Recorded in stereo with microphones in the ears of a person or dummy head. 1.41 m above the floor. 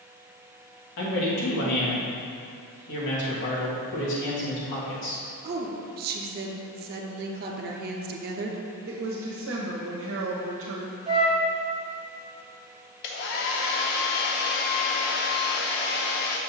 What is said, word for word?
I'm ready too, I am. Here Master Bartle put his hands in his pockets. Oh, she said, suddenly clapping her hands together. It was December when Harold returned.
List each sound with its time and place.
1.0 s a man speaking: 55° left (ahead or behind), 1.6 m
5.4 s a woman speaking: 45° right (ahead or behind), 0.9 m
8.9 s a woman speaking: 60° right (ahead or behind), 1.2 m
11.1 s a flute: 25° right (ahead or behind), 0.9 m
13.0 s a hair dryer: 45° left (ahead or behind), 0.6 m